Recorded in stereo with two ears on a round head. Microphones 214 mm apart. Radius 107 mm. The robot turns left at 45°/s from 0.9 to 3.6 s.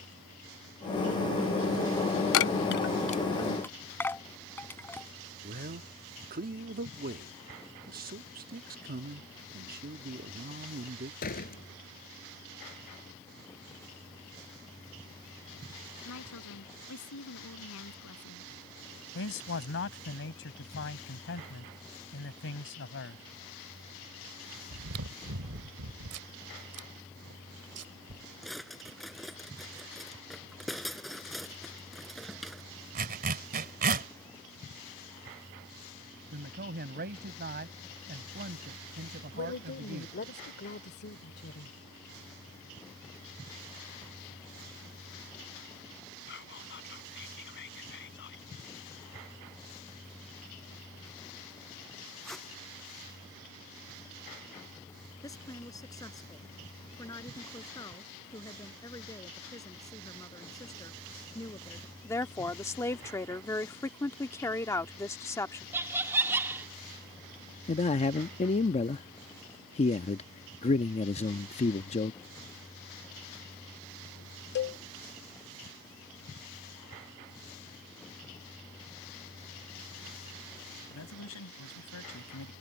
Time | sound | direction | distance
2.3 | a chime | 65° left (ahead or behind) | ?
5.4 | a man speaking | 40° right (ahead or behind) | ?
11.2 | a door slam | 40° left (ahead or behind) | ?
16.1 | a woman speaking | 65° left (ahead or behind) | ?
19.1 | a man speaking | 55° left (ahead or behind) | ?
24.7 | chewing | 70° right (ahead or behind) | ?
28.4 | a drawer | centre (ahead or behind) | ?
33.0 | a zipper | 40° right (ahead or behind) | ?
36.3 | a man speaking | 45° right (ahead or behind) | ?
39.3 | a woman speaking | 45° left (ahead or behind) | ?
46.3 | whispering | 50° left (ahead or behind) | ?
52.2 | tape being pulled | centre (ahead or behind) | ?
55.2 | a woman speaking | 15° left (ahead or behind) | ?
62.0 | a woman speaking | 10° left (ahead or behind) | ?
65.7 | laughter | 10° right (ahead or behind) | ?
67.7 | a man speaking | 25° left (ahead or behind) | ?
74.5 | a cowbell | 45° left (ahead or behind) | ?
80.9 | a man speaking | 70° left (ahead or behind) | ?